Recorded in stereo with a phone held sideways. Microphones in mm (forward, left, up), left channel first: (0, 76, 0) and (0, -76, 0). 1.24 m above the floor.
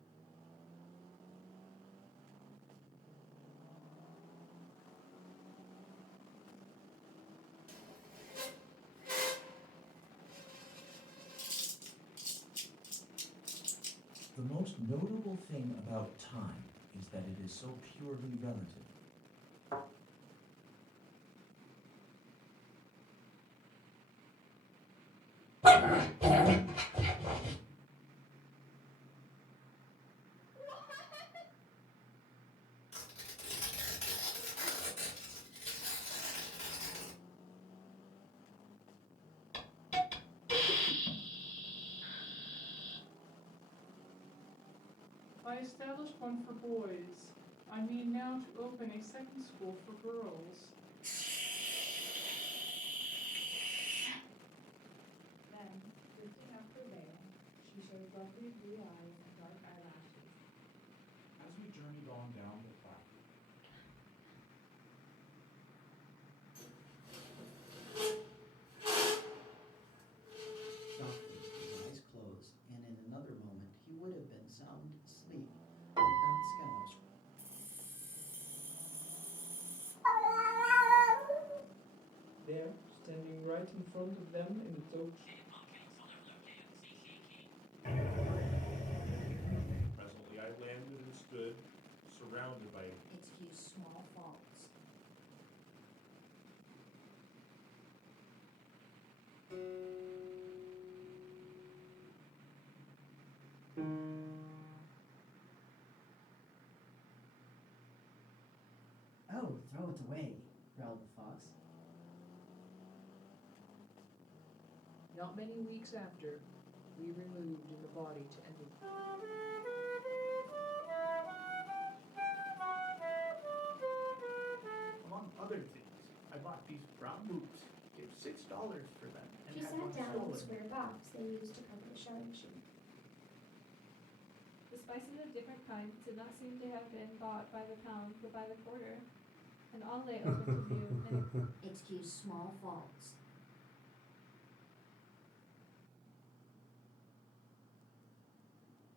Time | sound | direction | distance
7.7 | a squeak | 65° right (ahead or behind) | 0.7 m
11.4 | chewing | 55° left (ahead or behind) | 1.5 m
14.3 | a man speaking | 10° left (ahead or behind) | 0.8 m
19.7 | a thud | 25° left (ahead or behind) | 1.1 m
25.6 | a dog barking | 40° right (ahead or behind) | 1.2 m
30.6 | laughter | 10° left (ahead or behind) | 0.7 m
32.9 | tearing paper | 45° left (ahead or behind) | 1.0 m
39.5 | a hiss | 50° left (ahead or behind) | 1.5 m
45.4 | a woman speaking | 25° left (ahead or behind) | 0.7 m
51.0 | a hiss | 60° right (ahead or behind) | 0.5 m
55.5 | a woman speaking | 55° left (ahead or behind) | 1.1 m
61.4 | a man speaking | 50° left (ahead or behind) | 0.7 m
63.4 | whispering | 50° left (ahead or behind) | 1.3 m
66.5 | a squeak | 30° right (ahead or behind) | 1.4 m
70.9 | a man speaking | 65° left (ahead or behind) | 0.8 m
76.0 | a piano | 30° right (ahead or behind) | 0.9 m
77.4 | keys jangling | 15° right (ahead or behind) | 0.5 m
80.0 | a scream | 10° right (ahead or behind) | 0.7 m
82.4 | a woman speaking | 55° right (ahead or behind) | 0.8 m
85.2 | whispering | 55° left (ahead or behind) | 0.5 m
87.8 | breathing | 50° left (ahead or behind) | 0.6 m
90.0 | a man speaking | 45° left (ahead or behind) | 0.7 m
93.1 | a woman speaking | 65° left (ahead or behind) | 1.1 m
99.5 | a guitar | 50° left (ahead or behind) | 1.3 m
103.8 | a piano | 80° right | 0.8 m
109.3 | a man speaking | 30° right (ahead or behind) | 1.1 m
115.1 | a woman speaking | 15° left (ahead or behind) | 0.7 m
118.8 | a flute | centre (ahead or behind) | 0.6 m
125.0 | a man speaking | 15° right (ahead or behind) | 0.8 m
129.5 | a woman speaking | 65° left (ahead or behind) | 1.0 m
134.7 | a woman speaking | 45° left (ahead or behind) | 1.0 m
140.2 | laughter | 55° right (ahead or behind) | 0.6 m
141.6 | a woman speaking | 30° left (ahead or behind) | 0.7 m